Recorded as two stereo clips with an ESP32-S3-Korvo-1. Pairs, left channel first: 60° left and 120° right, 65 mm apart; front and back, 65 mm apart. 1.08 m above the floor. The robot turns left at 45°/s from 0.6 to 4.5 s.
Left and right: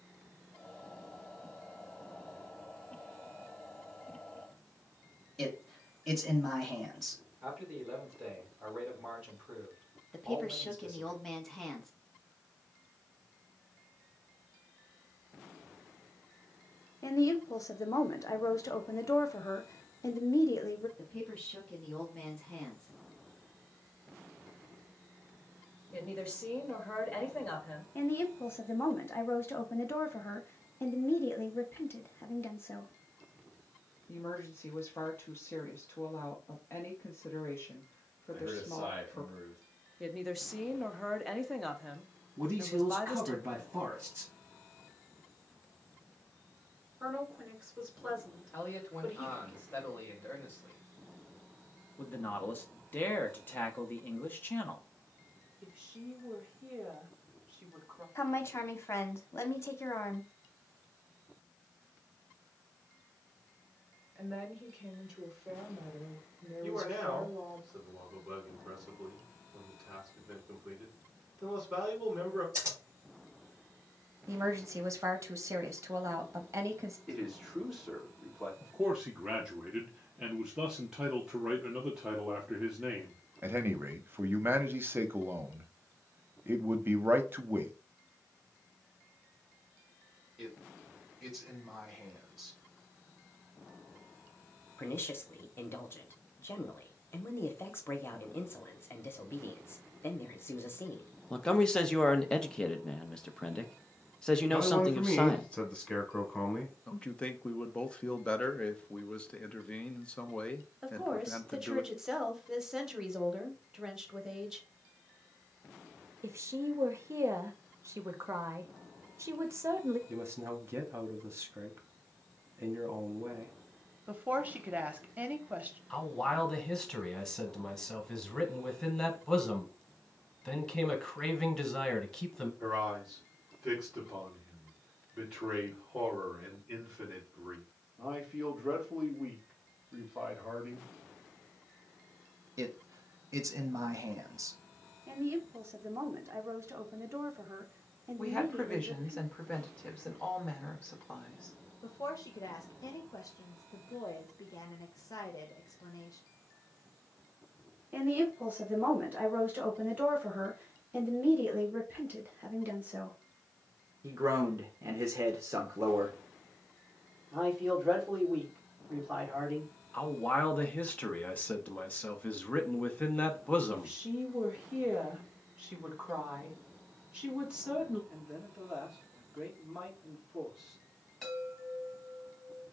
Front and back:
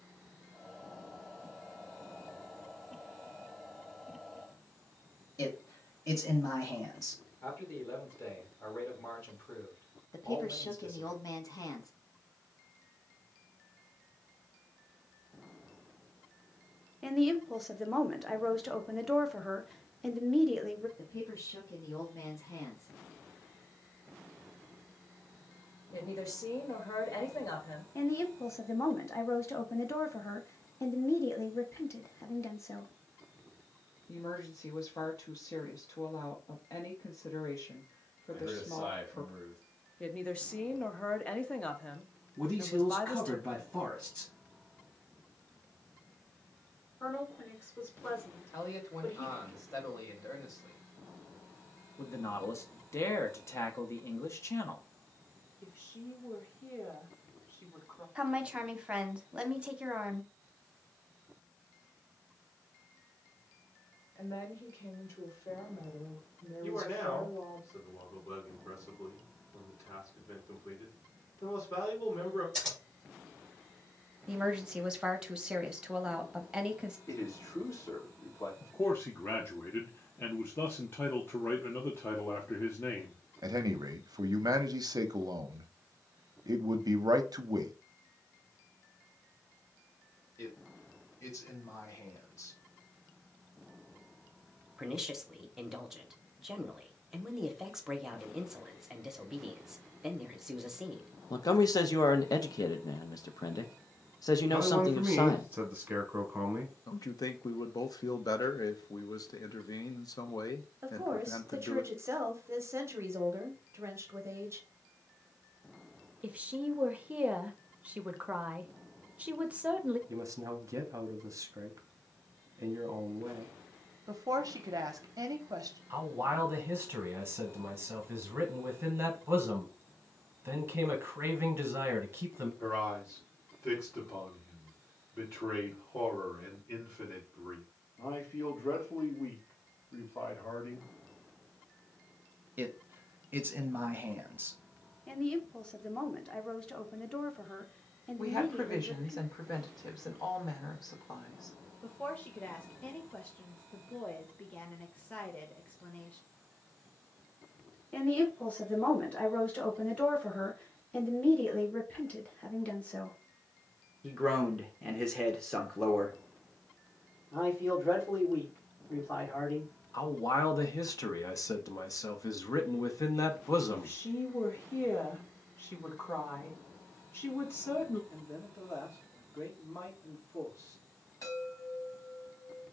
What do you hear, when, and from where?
5.4 s a man speaking: 30° right, 1.7 m
7.4 s a man speaking: 55° right, 1.7 m
10.1 s a woman speaking: 25° right, 0.8 m
17.0 s a woman speaking: 90° left, 0.5 m
21.0 s a woman speaking: 10° right, 0.8 m
25.9 s a woman speaking: 10° right, 1.3 m
27.9 s a woman speaking: 20° left, 0.7 m
34.1 s a woman speaking: 10° left, 0.7 m
38.3 s a man speaking: 75° right, 1.5 m
40.0 s a woman speaking: 35° right, 0.5 m
42.4 s a man speaking: 75° right, 1.7 m
47.0 s a woman speaking: 55° right, 1.9 m
48.5 s a man speaking: 10° left, 1.3 m
52.0 s a man speaking: 10° left, 0.7 m
55.6 s a woman speaking: 50° right, 1.4 m
58.1 s a woman speaking: 105° left, 0.7 m
64.2 s a woman speaking: 40° right, 1.8 m
66.6 s a man speaking: 45° right, 2 m
72.5 s scissors: 80° right, 2.5 m
74.3 s a woman speaking: 105° right, 0.8 m
77.1 s a man speaking: 35° right, 1.4 m
78.6 s a man speaking: 45° right, 0.6 m
83.4 s a man speaking: 175° right, 0.5 m
90.4 s a man speaking: 35° right, 1.8 m
94.8 s a woman speaking: 100° left, 0.7 m
101.3 s a man speaking: 20° right, 0.6 m
104.5 s a man speaking: 130° left, 1.0 m
106.9 s a man speaking: 10° right, 0.5 m
110.8 s a woman speaking: 160° left, 0.7 m
116.2 s a woman speaking: 120° right, 0.5 m
120.1 s a man speaking: 160° right, 0.6 m
124.1 s a woman speaking: 175° left, 0.6 m
125.9 s a man speaking: 140° left, 0.9 m
132.6 s a man speaking: 40° right, 1.8 m
138.0 s a man speaking: 45° right, 1.3 m
142.6 s a man speaking: 130° right, 0.6 m
145.1 s a woman speaking: 75° right, 0.5 m
148.2 s a woman speaking: 10° right, 1.2 m
151.8 s a woman speaking: 65° left, 0.7 m
157.9 s a woman speaking: 65° right, 1.1 m
164.0 s a man speaking: 80° right, 0.6 m
167.3 s a man speaking: 40° right, 1.7 m
169.9 s a man speaking: straight ahead, 0.7 m
173.7 s a woman speaking: 50° right, 1.3 m
178.1 s a man speaking: 40° right, 1.4 m
181.2 s a chime: 20° right, 1.7 m